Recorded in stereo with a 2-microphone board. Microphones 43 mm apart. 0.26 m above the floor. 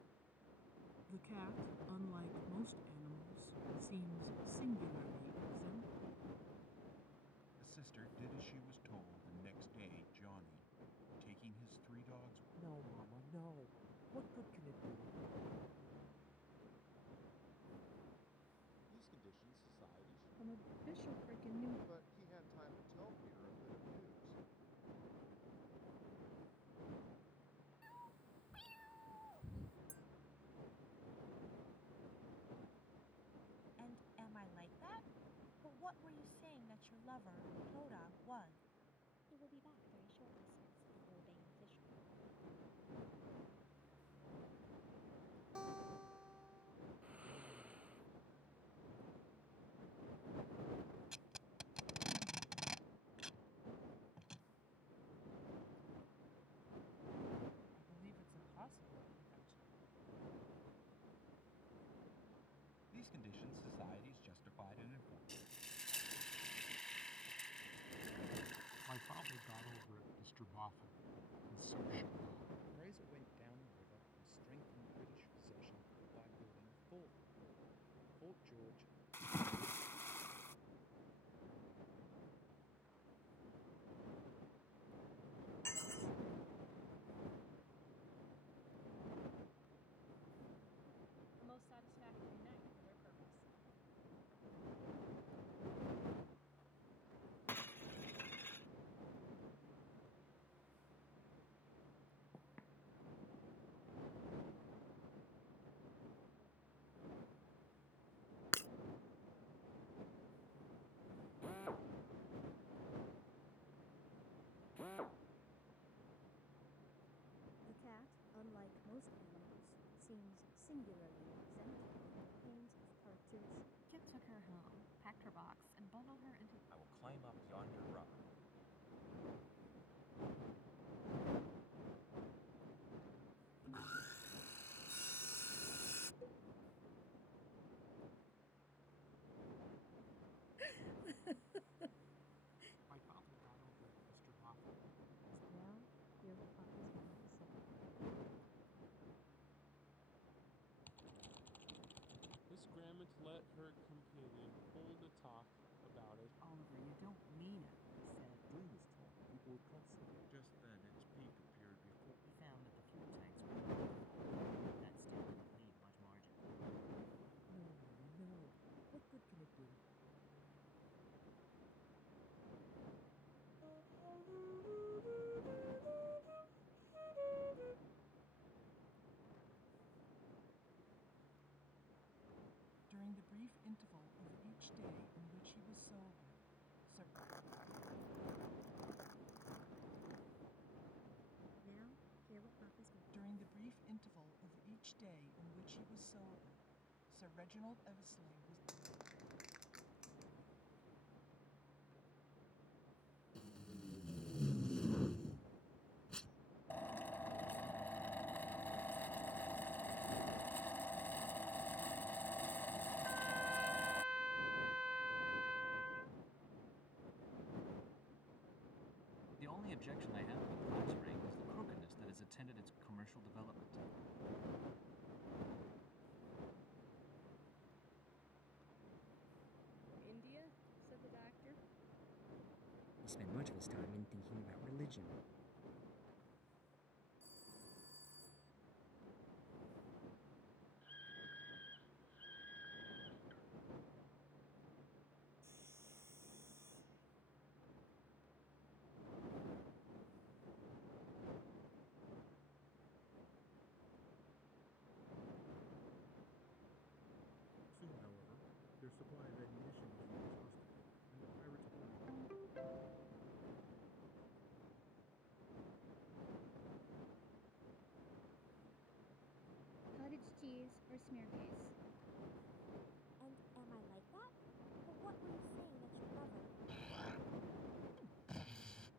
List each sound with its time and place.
1.1 s a woman speaking: 60° right (ahead or behind)
7.6 s a man speaking: 30° left (ahead or behind)
12.6 s a woman speaking: 25° left (ahead or behind)
18.9 s a man speaking: 10° left (ahead or behind)
20.4 s a woman speaking: 15° left (ahead or behind)
21.9 s a man speaking: 25° left (ahead or behind)
27.8 s a cat meowing: 15° left (ahead or behind)
29.9 s a clink: 60° right (ahead or behind)
33.8 s a woman speaking: 30° left (ahead or behind)
39.3 s a woman speaking: 15° left (ahead or behind)
45.5 s a guitar: 20° right (ahead or behind)
47.0 s snoring: 30° right (ahead or behind)
51.1 s tape being pulled: 15° right (ahead or behind)
57.8 s a woman speaking: 30° right (ahead or behind)
62.9 s a man speaking: 30° left (ahead or behind)
65.3 s frying: 15° left (ahead or behind)
68.9 s a man speaking: 35° left (ahead or behind)
72.8 s a man speaking: 20° right (ahead or behind)
79.1 s a splash: 70° left (ahead or behind)
85.7 s dishes clattering: 80° left
91.4 s a woman speaking: 15° right (ahead or behind)
97.5 s breaking glass: 55° left (ahead or behind)
102.3 s footsteps: 45° left (ahead or behind)
108.5 s breaking glass: 75° left (ahead or behind)
111.4 s a drill: 30° left (ahead or behind)
117.6 s a woman speaking: 75° left (ahead or behind)
123.9 s a woman speaking: 45° right (ahead or behind)
126.7 s a man speaking: 15° left (ahead or behind)
133.6 s sawing: 70° left (ahead or behind)
136.2 s a cowbell: 75° left (ahead or behind)
140.6 s a giggle: 70° left (ahead or behind)
142.9 s a man speaking: 55° right (ahead or behind)
145.5 s a woman speaking: 55° left (ahead or behind)
150.9 s typing on a keyboard: 45° left (ahead or behind)
152.5 s a man speaking: 5° left (ahead or behind)
156.4 s a woman speaking: 55° right (ahead or behind)
158.5 s a man speaking: 70° right (ahead or behind)
160.3 s a man speaking: 25° left (ahead or behind)
162.2 s a man speaking: 50° right (ahead or behind)
167.5 s a woman speaking: 75° left (ahead or behind)
173.6 s a flute: 80° right
182.9 s a woman speaking: 40° right (ahead or behind)
187.2 s crumpling: 85° left
191.6 s a woman speaking: 75° right (ahead or behind)
193.1 s a woman speaking: 25° left (ahead or behind)
198.7 s crushing: 15° right (ahead or behind)
203.3 s tape being pulled: 20° left (ahead or behind)
206.7 s a drill: 50° left (ahead or behind)
213.0 s a trumpet: 20° right (ahead or behind)
219.4 s a man speaking: 20° left (ahead or behind)
229.9 s a woman speaking: 60° right (ahead or behind)
233.0 s a man speaking: 10° left (ahead or behind)
237.2 s a phone ringing: 70° right (ahead or behind)
240.8 s a scream: 40° left (ahead or behind)
245.4 s sawing: 80° right
257.7 s a man speaking: 60° left (ahead or behind)
262.1 s a ringtone: 20° right (ahead or behind)
269.9 s a woman speaking: 20° right (ahead or behind)
273.2 s a woman speaking: 55° left (ahead or behind)
276.7 s an explosion: 20° left (ahead or behind)